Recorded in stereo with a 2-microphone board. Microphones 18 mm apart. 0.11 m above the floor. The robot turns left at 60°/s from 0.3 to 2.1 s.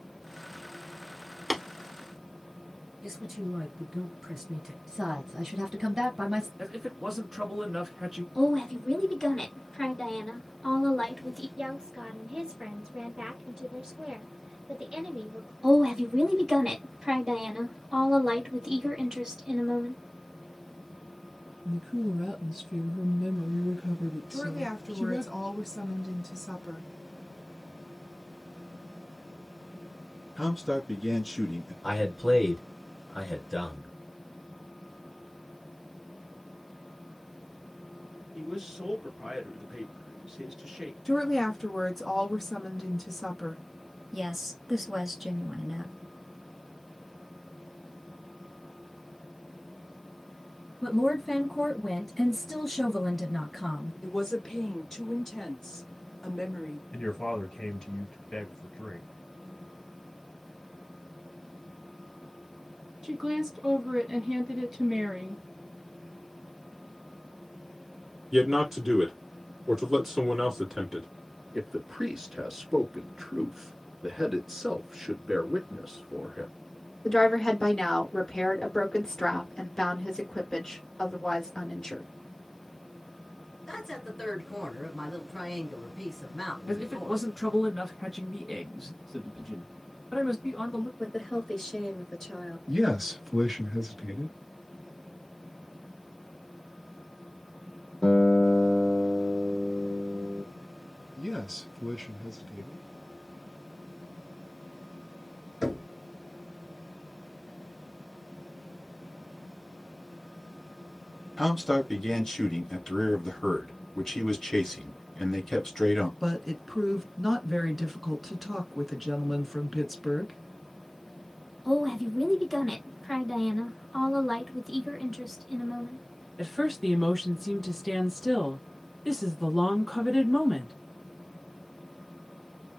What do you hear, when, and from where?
1.5 s tapping: 30° left (ahead or behind), 1.3 m
3.0 s a man speaking: 30° right (ahead or behind), 2 m
4.9 s a woman speaking: 40° right (ahead or behind), 1.6 m
6.6 s a man speaking: 20° right (ahead or behind), 1.2 m
8.3 s a woman speaking: 35° left (ahead or behind), 1.3 m
11.6 s a woman speaking: 45° right (ahead or behind), 1.4 m
15.6 s a woman speaking: 45° right (ahead or behind), 1.5 m
21.6 s a woman speaking: 35° right (ahead or behind), 2.0 m
24.3 s a woman speaking: 30° right (ahead or behind), 1.7 m
30.4 s a man speaking: 30° right (ahead or behind), 2 m
31.8 s a man speaking: 30° right (ahead or behind), 2.0 m
38.4 s a man speaking: 35° right (ahead or behind), 1.4 m
41.0 s a woman speaking: 15° left (ahead or behind), 1.1 m
44.1 s a woman speaking: 15° right (ahead or behind), 1.1 m
50.8 s a woman speaking: 15° left (ahead or behind), 1.3 m
54.0 s a woman speaking: 35° left (ahead or behind), 1.4 m
56.9 s a man speaking: 40° left (ahead or behind), 1.5 m
63.0 s a woman speaking: 35° right (ahead or behind), 2 m
68.3 s a man speaking: 20° right (ahead or behind), 1.6 m
71.5 s a man speaking: 30° right (ahead or behind), 1.2 m
77.0 s a woman speaking: 30° left (ahead or behind), 1.4 m
83.7 s a woman speaking: 30° left (ahead or behind), 2 m
86.7 s a man speaking: centre (ahead or behind), 1.3 m
91.0 s a woman speaking: 30° left (ahead or behind), 1.7 m
92.7 s a man speaking: 10° right (ahead or behind), 1.7 m
98.0 s a guitar: 65° left (ahead or behind), 1.0 m
101.2 s a man speaking: 25° left (ahead or behind), 1.8 m
105.6 s knocking: 35° right (ahead or behind), 1.5 m
111.4 s a man speaking: 30° left (ahead or behind), 1.4 m
116.2 s a woman speaking: centre (ahead or behind), 1.1 m
121.7 s a woman speaking: centre (ahead or behind), 1.1 m
126.4 s a woman speaking: centre (ahead or behind), 1.3 m